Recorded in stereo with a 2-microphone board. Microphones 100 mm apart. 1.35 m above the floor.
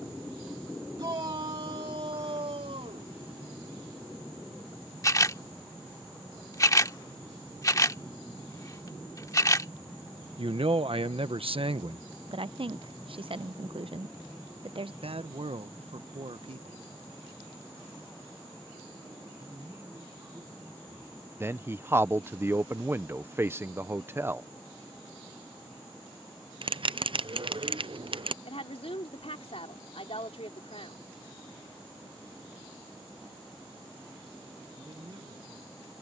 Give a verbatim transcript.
You know I am never sanguine. But I think, she said in conclusion, that there's a bad world for poor people. Then he hobbled to the open window facing the hotel. It had resumed the pack saddle, idolatry of the crown.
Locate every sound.
1.0 s a shout: 45° right (ahead or behind); by 3.1 s 80° right
5.0 s a camera shutter: 35° left (ahead or behind)
10.4 s a man speaking: 65° right (ahead or behind)
12.3 s a woman speaking: 65° right (ahead or behind)
15.0 s a man speaking: 75° right (ahead or behind)
19.4 s a man speaking: 25° right (ahead or behind)
21.4 s a man speaking: 20° right (ahead or behind)
26.6 s a bell: 60° right (ahead or behind)
28.4 s a woman speaking: 80° left
34.8 s a man speaking: 55° right (ahead or behind)